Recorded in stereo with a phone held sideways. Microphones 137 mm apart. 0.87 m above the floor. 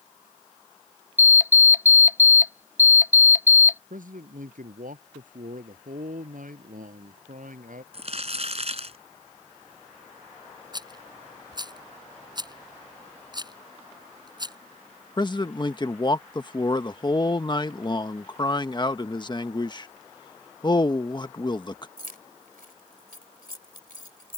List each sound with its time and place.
1.2 s an alarm clock: 15° right (ahead or behind)
3.9 s a man speaking: 75° right (ahead or behind)
7.9 s crumpling: 50° right (ahead or behind)
10.7 s a rattle: 30° right (ahead or behind)
15.2 s a man speaking: 35° left (ahead or behind)
22.0 s keys jangling: 85° right